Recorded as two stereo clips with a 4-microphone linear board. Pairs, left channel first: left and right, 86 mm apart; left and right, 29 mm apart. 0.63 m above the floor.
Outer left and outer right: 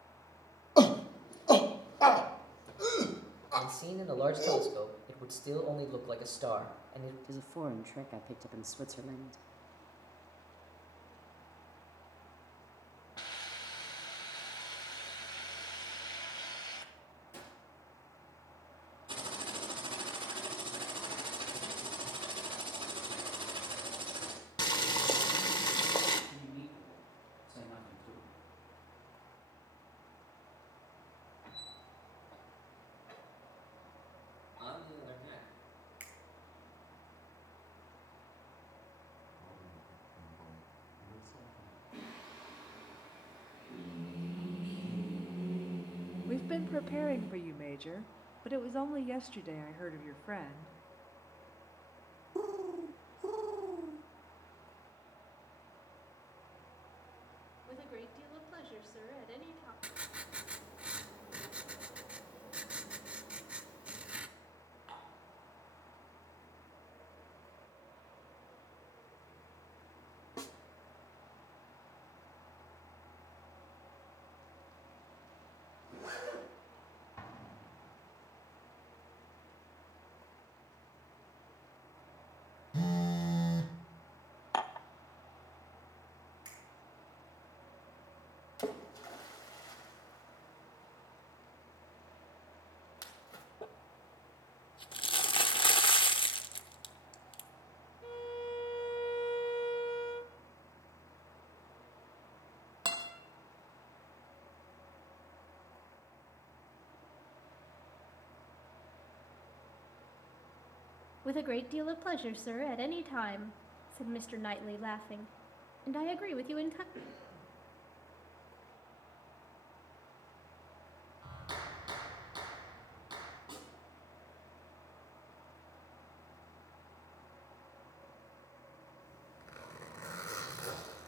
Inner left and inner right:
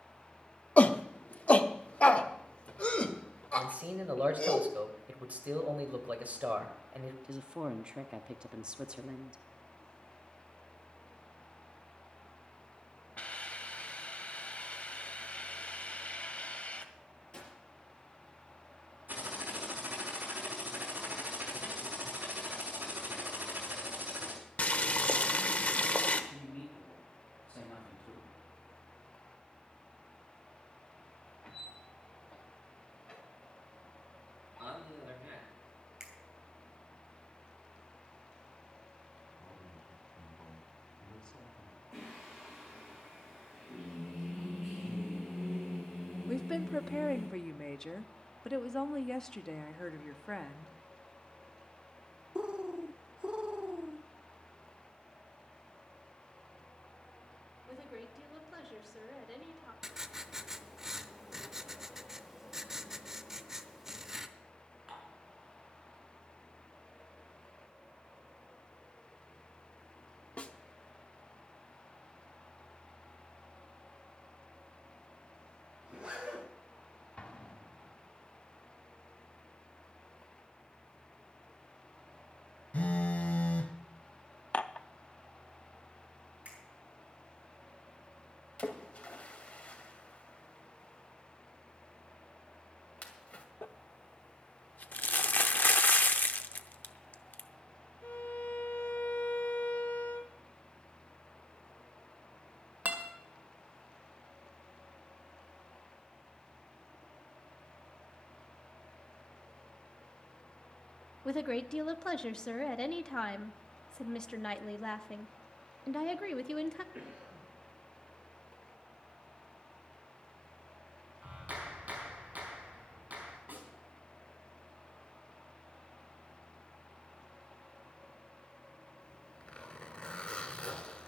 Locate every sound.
0.8 s a shout: 50° left (ahead or behind), 0.8 m; by 4.6 s 45° left (ahead or behind), 2.5 m
3.6 s a man speaking: 60° right (ahead or behind), 2 m
7.2 s a woman speaking: 35° right (ahead or behind), 0.7 m
13.2 s a hiss: 55° left (ahead or behind), 1.3 m
17.3 s a gunshot: 25° left (ahead or behind), 5.5 m
19.1 s typing on a keyboard: 80° right, 6 m
24.6 s boiling: 60° left (ahead or behind), 1.2 m
26.3 s a man speaking: 45° left (ahead or behind), 4 m
31.4 s a squeak: 25° left (ahead or behind), 4 m
34.6 s a man speaking: 60° right (ahead or behind), 6.5 m
36.0 s a finger snap: 20° right (ahead or behind), 3 m
39.4 s a man speaking: 30° left (ahead or behind), 2.0 m
41.9 s singing: 10° right (ahead or behind), 8 m
46.3 s a woman speaking: 15° left (ahead or behind), 0.7 m
52.4 s a bird: 35° right (ahead or behind), 0.6 m
57.7 s a woman speaking: 5° right (ahead or behind), 1.9 m
59.8 s writing: 15° right (ahead or behind), 0.8 m
64.9 s dishes clattering: 15° right (ahead or behind), 4.5 m
70.4 s a snare drum: 45° left (ahead or behind), 0.9 m
75.8 s a zipper: 30° right (ahead or behind), 7.5 m
77.2 s an explosion: 35° left (ahead or behind), 1.1 m
82.7 s a phone buzzing: 65° left (ahead or behind), 1.0 m
84.5 s dishes clattering: 40° left (ahead or behind), 0.6 m
86.5 s a finger snap: 55° right (ahead or behind), 7 m
88.6 s a splash: 45° left (ahead or behind), 2 m
93.6 s crumpling: 75° left (ahead or behind), 0.7 m
98.0 s a violin: 75° left (ahead or behind), 0.8 m
102.8 s a guitar: 75° right (ahead or behind), 1.9 m
111.2 s a woman speaking: 20° left (ahead or behind), 0.7 m
116.9 s a cough: 50° right (ahead or behind), 2.5 m
121.2 s a clap: 65° right (ahead or behind), 4.5 m
123.5 s a snare drum: 80° right, 4 m
129.0 s a zipper: 40° left (ahead or behind), 1.8 m